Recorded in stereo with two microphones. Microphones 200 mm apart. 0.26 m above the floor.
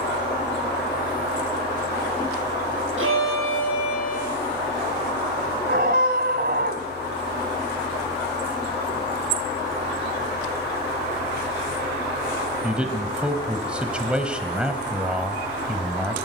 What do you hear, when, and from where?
3.0 s a violin: 80° right, 6.5 m
5.7 s a scream: 55° right (ahead or behind), 1.9 m
12.6 s a man speaking: 5° right (ahead or behind), 1.3 m